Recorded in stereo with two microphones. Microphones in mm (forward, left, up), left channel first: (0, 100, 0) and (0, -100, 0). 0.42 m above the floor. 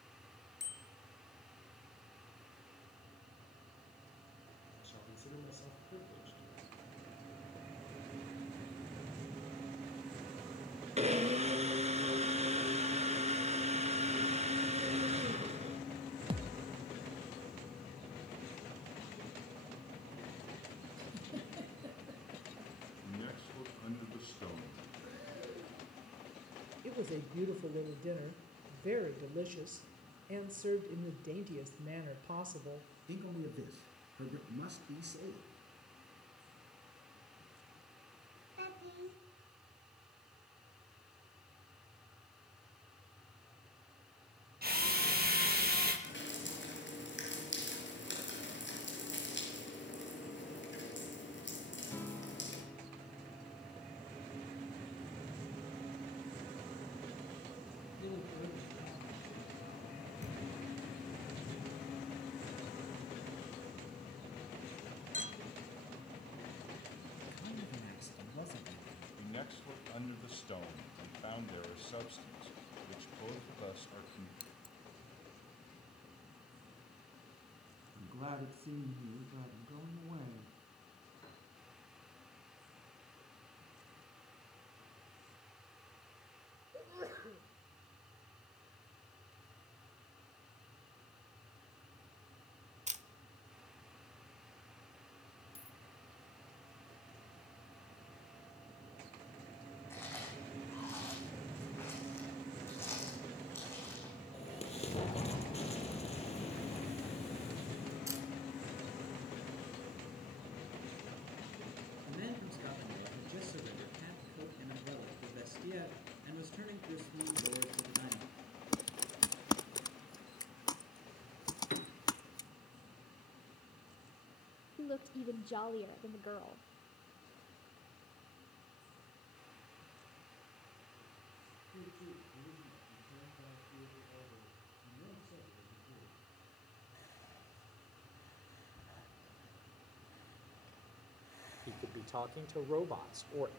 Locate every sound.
0.6 s a bicycle bell: 65° right (ahead or behind), 4.5 m
4.8 s a man speaking: 35° left (ahead or behind), 6 m
11.0 s a blender: 35° right (ahead or behind), 3 m
16.3 s a thud: 30° right (ahead or behind), 1.2 m
21.0 s a giggle: 20° right (ahead or behind), 6 m
23.0 s a man speaking: 25° left (ahead or behind), 5 m
24.9 s breathing: 70° right (ahead or behind), 6 m
26.8 s a woman speaking: 45° right (ahead or behind), 1.8 m
33.1 s a man speaking: 65° right (ahead or behind), 4.5 m
38.6 s a child speaking: 65° right (ahead or behind), 2.5 m
44.6 s a drill: 55° right (ahead or behind), 7 m
46.0 s dripping: 75° left (ahead or behind), 7 m
51.9 s a guitar: 10° left (ahead or behind), 1.1 m
58.0 s a woman speaking: 55° left (ahead or behind), 5 m
60.2 s a thud: 35° right (ahead or behind), 7.5 m
65.1 s a clink: 45° right (ahead or behind), 0.7 m
67.2 s a man speaking: 60° left (ahead or behind), 3 m
69.2 s a man speaking: 30° left (ahead or behind), 2.5 m
74.4 s scissors: 25° right (ahead or behind), 1.6 m
78.0 s a woman speaking: 30° right (ahead or behind), 4 m
81.2 s a piano: 20° left (ahead or behind), 8 m
86.7 s a sneeze: 15° right (ahead or behind), 1.7 m
92.9 s a camera shutter: 40° right (ahead or behind), 1.0 m
95.5 s a dropped coin: 30° left (ahead or behind), 3 m
99.9 s chewing: 15° left (ahead or behind), 10 m
104.3 s an explosion: 35° left (ahead or behind), 4.5 m
108.1 s a camera shutter: 15° right (ahead or behind), 3.5 m
112.0 s a man speaking: 50° right (ahead or behind), 4.5 m
117.2 s typing on a keyboard: 20° left (ahead or behind), 0.5 m
121.7 s a piano: 45° left (ahead or behind), 0.9 m
124.8 s a woman speaking: 25° left (ahead or behind), 0.9 m
131.7 s a man speaking: 60° left (ahead or behind), 9 m
136.9 s whispering: 15° left (ahead or behind), 3 m
141.7 s a man speaking: 20° right (ahead or behind), 1.3 m